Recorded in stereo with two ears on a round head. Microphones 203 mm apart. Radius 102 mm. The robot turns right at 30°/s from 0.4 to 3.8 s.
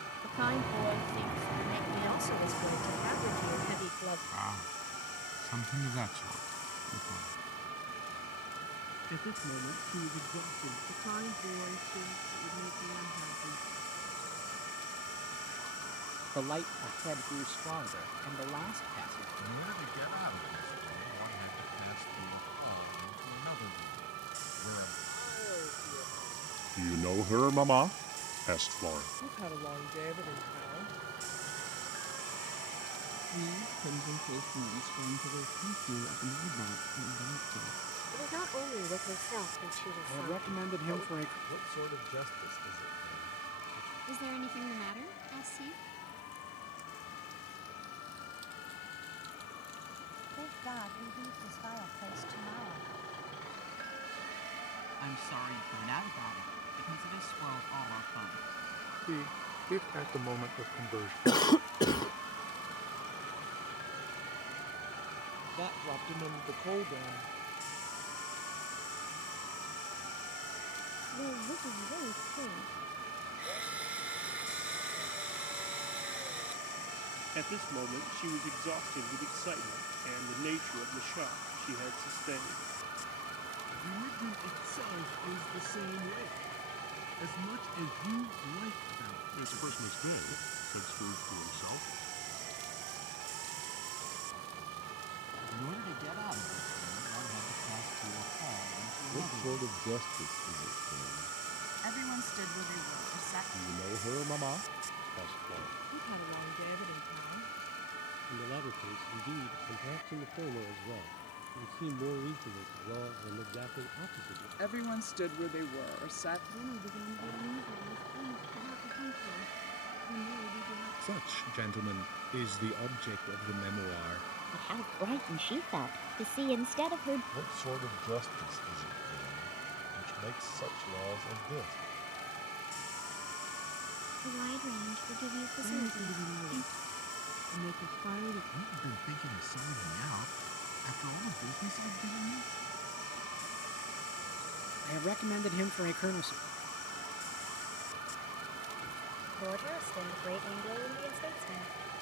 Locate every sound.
0.2 s a woman speaking: 140° right; by 2.6 s 75° right
1.9 s a woman speaking: 80° left; by 4.2 s 140° left
4.3 s a man speaking: centre (ahead or behind)
9.1 s a man speaking: 50° left (ahead or behind)
10.9 s a woman speaking: 45° right (ahead or behind)
16.4 s a man speaking: 5° right (ahead or behind)
19.4 s a man speaking: 70° left (ahead or behind)
25.1 s a man speaking: 55° left (ahead or behind)
26.8 s a man speaking: 20° right (ahead or behind)
29.2 s a woman speaking: 10° right (ahead or behind)
33.2 s a woman speaking: 60° right (ahead or behind)
35.6 s a man speaking: 15° left (ahead or behind)
38.1 s a woman speaking: 5° left (ahead or behind)
40.0 s a man speaking: 10° left (ahead or behind)
41.5 s a man speaking: 65° left (ahead or behind)
44.1 s a woman speaking: 30° right (ahead or behind)
50.4 s a woman speaking: 15° left (ahead or behind)
55.0 s a woman speaking: 75° right (ahead or behind)
59.1 s a man speaking: 10° right (ahead or behind)
61.2 s a cough: 15° left (ahead or behind)
65.6 s a man speaking: 30° right (ahead or behind)
71.1 s a woman speaking: 30° left (ahead or behind)
73.4 s a drill: 5° right (ahead or behind)
77.3 s a man speaking: 35° right (ahead or behind)
83.8 s a man speaking: 40° right (ahead or behind)
89.4 s a man speaking: 85° left
95.5 s a man speaking: 25° right (ahead or behind)
99.1 s a man speaking: 20° right (ahead or behind)
101.8 s a woman speaking: 60° right (ahead or behind)
103.5 s a man speaking: 25° right (ahead or behind)
105.9 s a woman speaking: 65° left (ahead or behind)
108.3 s a man speaking: 35° right (ahead or behind)
114.6 s a woman speaking: 45° left (ahead or behind)
116.5 s a woman speaking: 10° right (ahead or behind)
121.0 s a man speaking: 35° right (ahead or behind)
124.5 s a woman speaking: 5° right (ahead or behind)
127.3 s a man speaking: centre (ahead or behind)
134.2 s a woman speaking: 25° right (ahead or behind)
135.6 s a woman speaking: 25° right (ahead or behind)
138.5 s a man speaking: 60° left (ahead or behind)
144.8 s a man speaking: 45° left (ahead or behind)
149.3 s a woman speaking: 5° right (ahead or behind)